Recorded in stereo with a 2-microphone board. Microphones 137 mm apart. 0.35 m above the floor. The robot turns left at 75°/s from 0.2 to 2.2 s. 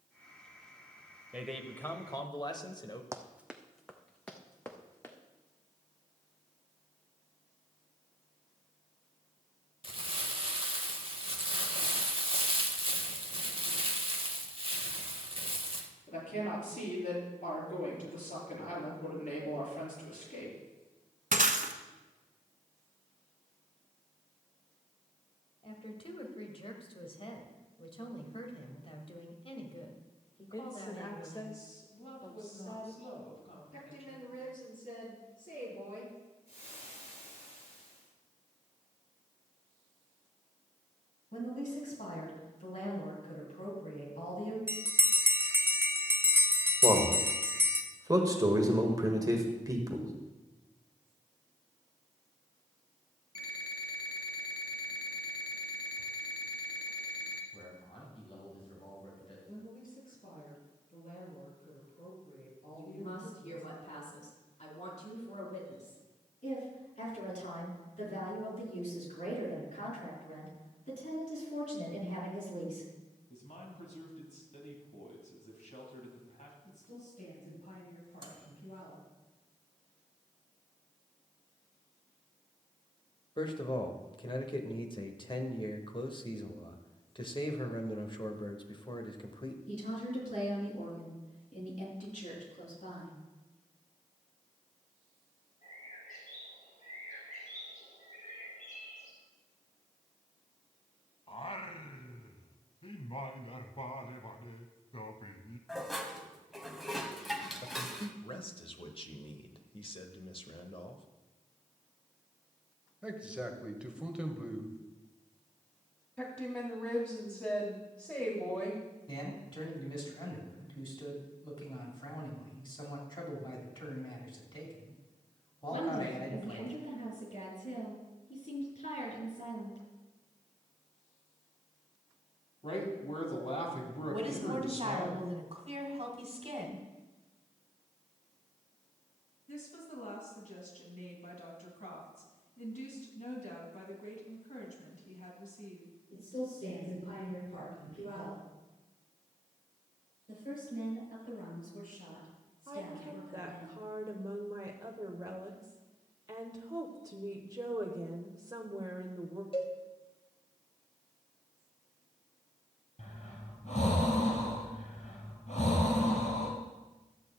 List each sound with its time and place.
1.3 s a man speaking: 165° right, 1.1 m; by 3.0 s 130° left, 1.1 m
3.1 s running footsteps: 20° right (ahead or behind), 0.7 m; by 5.2 s 20° left (ahead or behind), 1.9 m
9.8 s crumpling: 40° right (ahead or behind), 1.1 m
16.1 s a woman speaking: 70° left (ahead or behind), 5 m
21.3 s breaking glass: 65° right (ahead or behind), 1.0 m
25.6 s a woman speaking: 40° left (ahead or behind), 1.6 m
30.5 s a woman speaking: 25° left (ahead or behind), 1.1 m
31.9 s a woman speaking: 50° left (ahead or behind), 3 m
33.7 s a woman speaking: 80° left, 5.5 m
36.5 s frying: 60° left (ahead or behind), 4 m
41.3 s a woman speaking: 65° left (ahead or behind), 3 m
44.7 s a bell: 15° right (ahead or behind), 1.1 m
46.8 s a man speaking: 25° right (ahead or behind), 1.6 m
53.4 s an alarm clock: 30° left (ahead or behind), 1.8 m
57.5 s a man speaking: 40° left (ahead or behind), 2.5 m
59.5 s a woman speaking: 80° left, 6.5 m
62.7 s a woman speaking: 60° left (ahead or behind), 4 m
66.4 s a woman speaking: 65° left (ahead or behind), 4.5 m
73.3 s a man speaking: 60° left (ahead or behind), 2.5 m
76.6 s a woman speaking: 65° left (ahead or behind), 7 m
78.2 s a microwave: 35° right (ahead or behind), 2 m
83.4 s a man speaking: 35° left (ahead or behind), 1.1 m
89.7 s a woman speaking: 65° left (ahead or behind), 4 m
95.6 s a bird: 75° left (ahead or behind), 6 m
101.3 s singing: 45° left (ahead or behind), 0.8 m
105.7 s dishes clattering: centre (ahead or behind), 1.2 m
107.6 s a man speaking: 40° left (ahead or behind), 1.0 m
113.0 s a man speaking: 5° right (ahead or behind), 1.4 m
116.2 s a woman speaking: 15° left (ahead or behind), 2 m
119.1 s a man speaking: 35° left (ahead or behind), 2.5 m
125.7 s a woman speaking: 55° left (ahead or behind), 5.5 m
132.6 s a man speaking: 45° left (ahead or behind), 2.5 m
134.1 s a woman speaking: 45° right (ahead or behind), 2.5 m
139.5 s a woman speaking: 65° left (ahead or behind), 3.5 m
146.1 s a woman speaking: 60° left (ahead or behind), 5 m
150.3 s a woman speaking: 80° left, 5.5 m
152.7 s a woman speaking: 25° right (ahead or behind), 1.0 m
159.5 s a cowbell: 40° left (ahead or behind), 1.8 m
163.0 s breathing: 55° left (ahead or behind), 3 m